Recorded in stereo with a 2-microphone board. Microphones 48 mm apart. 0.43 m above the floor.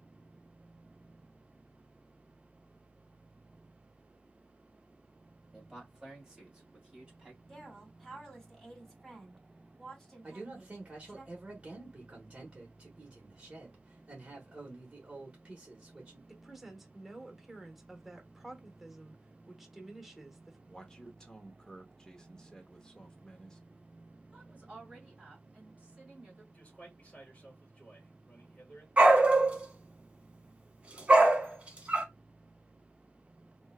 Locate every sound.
5.5 s a man speaking: 10° right (ahead or behind), 1.8 m; by 7.4 s 25° right (ahead or behind), 2.5 m
7.5 s a woman speaking: centre (ahead or behind), 3 m
10.2 s a man speaking: 25° right (ahead or behind), 1.3 m
16.3 s a woman speaking: 5° right (ahead or behind), 0.8 m
20.7 s a man speaking: 15° left (ahead or behind), 0.9 m
24.3 s a woman speaking: 25° right (ahead or behind), 2.5 m
26.5 s a man speaking: 20° left (ahead or behind), 1.6 m
29.0 s a dog barking: 30° right (ahead or behind), 0.9 m